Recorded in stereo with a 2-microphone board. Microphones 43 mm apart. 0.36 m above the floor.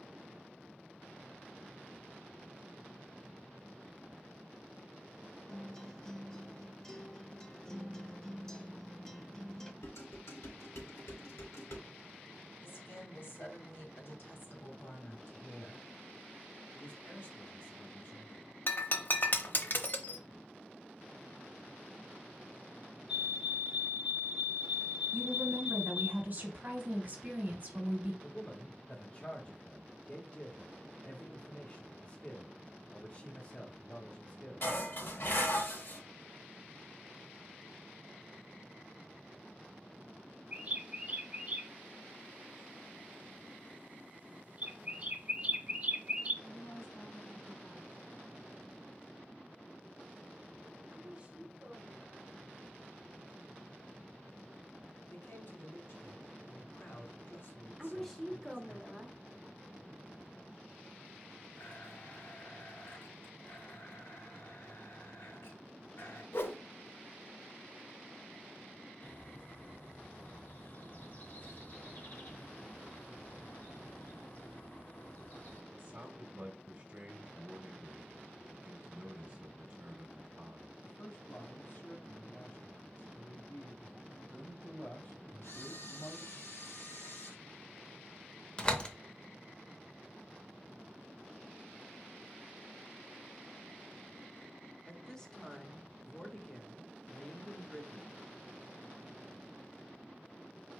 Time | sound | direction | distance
5.5 | a guitar | 15° left (ahead or behind) | 0.6 m
9.8 | dishes clattering | 70° left (ahead or behind) | 2.5 m
12.6 | a woman speaking | 60° left (ahead or behind) | 2.0 m
16.8 | a man speaking | 50° left (ahead or behind) | 2.5 m
18.7 | breaking glass | 50° left (ahead or behind) | 0.7 m
23.1 | a fire alarm | 20° right (ahead or behind) | 1.8 m
25.1 | a woman speaking | 40° right (ahead or behind) | 1.8 m
28.2 | a man speaking | 30° left (ahead or behind) | 0.9 m
34.6 | dishes clattering | 55° left (ahead or behind) | 0.9 m
40.5 | a bird | 35° right (ahead or behind) | 1.3 m
46.4 | a woman speaking | 65° left (ahead or behind) | 2 m
50.9 | a woman speaking | 30° right (ahead or behind) | 1.1 m
55.1 | a man speaking | 55° left (ahead or behind) | 3 m
57.8 | a woman speaking | centre (ahead or behind) | 0.9 m
61.6 | a blender | 65° left (ahead or behind) | 3 m
66.3 | a whoosh | 60° left (ahead or behind) | 0.5 m
69.0 | a bird | 50° left (ahead or behind) | 1.1 m
75.7 | a man speaking | 40° right (ahead or behind) | 1.3 m
80.8 | a man speaking | 60° left (ahead or behind) | 1.7 m
84.1 | a man speaking | 35° left (ahead or behind) | 1.8 m
85.4 | a camera shutter | 75° left (ahead or behind) | 3 m
88.6 | a door slam | 25° left (ahead or behind) | 0.7 m
94.9 | a woman speaking | 15° left (ahead or behind) | 0.9 m